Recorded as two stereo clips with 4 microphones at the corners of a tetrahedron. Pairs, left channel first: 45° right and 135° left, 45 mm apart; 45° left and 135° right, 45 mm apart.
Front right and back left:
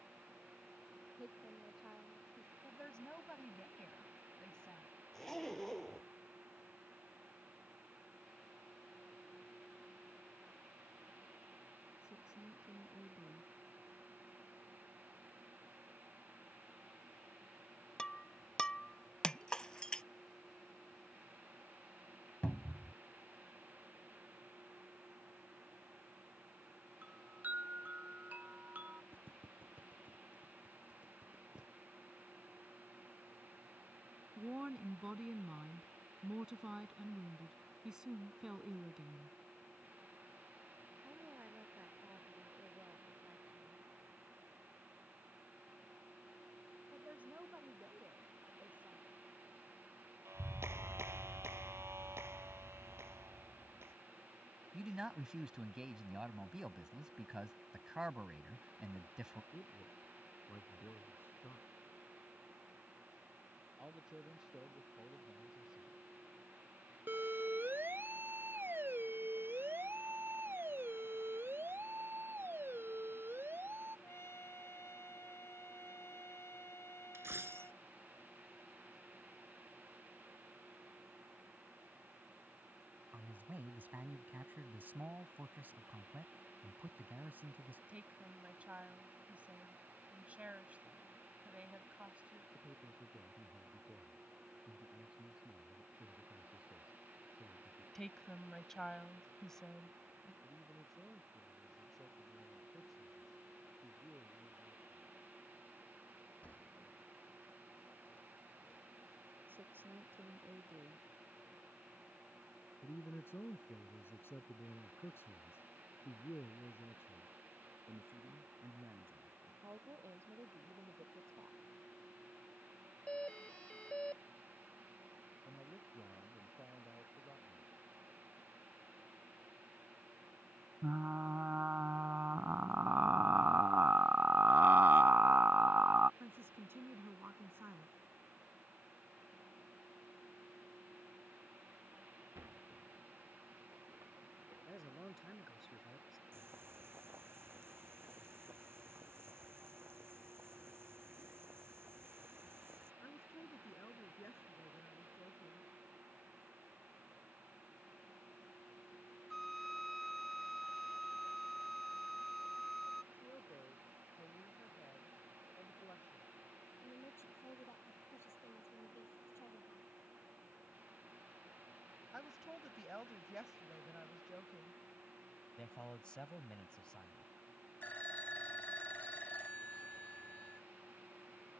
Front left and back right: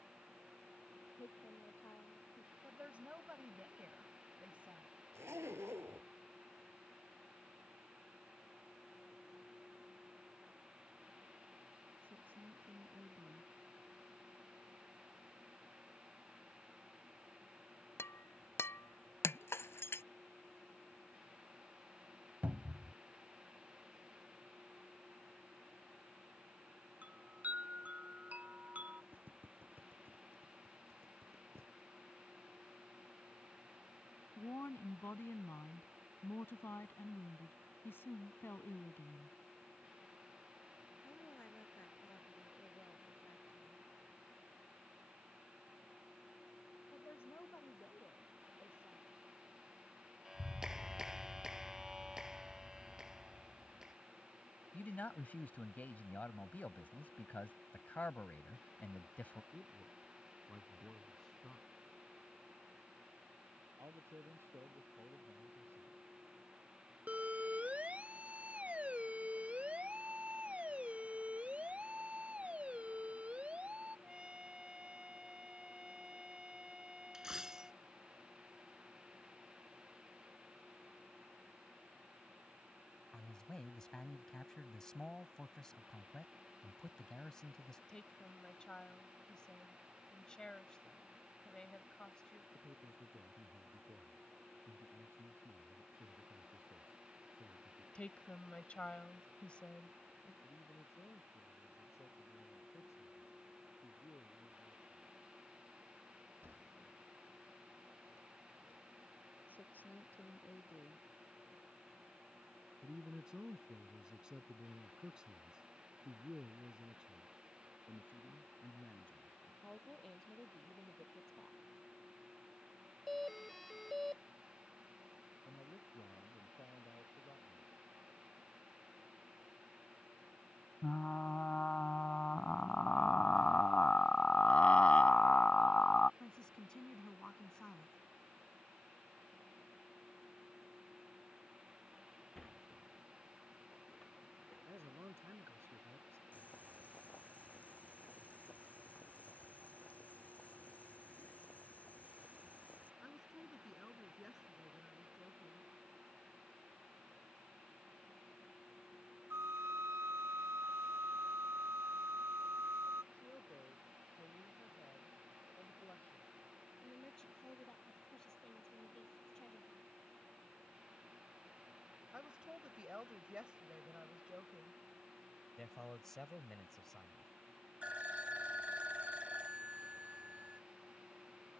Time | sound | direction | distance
1.2 | a woman speaking | 55° left | ?
2.6 | a woman speaking | 100° right | ?
5.1 | a zipper | 125° right | ?
12.0 | a woman speaking | 160° right | ?
18.0 | breaking glass | 25° left | ?
22.4 | a cupboard door | 100° right | ?
27.0 | a chime | straight behind | ?
29.1 | footsteps | 175° left | ?
34.4 | a woman speaking | 60° left | ?
41.0 | a woman speaking | 80° left | ?
46.9 | a woman speaking | 80° left | ?
50.2 | a clap | 150° left | ?
54.7 | a man speaking | 70° left | ?
59.5 | a man speaking | 30° right | ?
63.8 | a man speaking | 150° right | ?
67.1 | a siren | 170° left | ?
74.0 | a trumpet | 65° right | ?
77.1 | a dropped coin | 150° left | ?
83.1 | a man speaking | 115° left | ?
87.9 | a woman speaking | 105° left | ?
92.5 | a man speaking | 160° right | ?
98.0 | a woman speaking | 25° left | ?
100.4 | a man speaking | 40° left | ?
106.4 | a sliding door | 100° right | ?
109.5 | a woman speaking | 95° left | ?
112.8 | a man speaking | 65° right | ?
117.9 | a man speaking | 105° left | ?
119.6 | a woman speaking | 130° left | ?
123.1 | a doorbell | 40° right | ?
125.5 | a man speaking | 45° left | ?
130.8 | frying | 100° left | ?
136.2 | a woman speaking | 115° left | ?
142.3 | a sliding door | 125° left | ?
144.7 | a man speaking | 135° right | ?
146.3 | boiling | 100° left | ?
153.0 | a woman speaking | 40° right | ?
159.3 | a flute | 130° right | ?
163.1 | a woman speaking | 5° right | ?
166.8 | a woman speaking | 25° right | ?
172.1 | a woman speaking | 160° right | ?
175.6 | a man speaking | 20° right | ?
177.8 | a phone ringing | 85° right | ?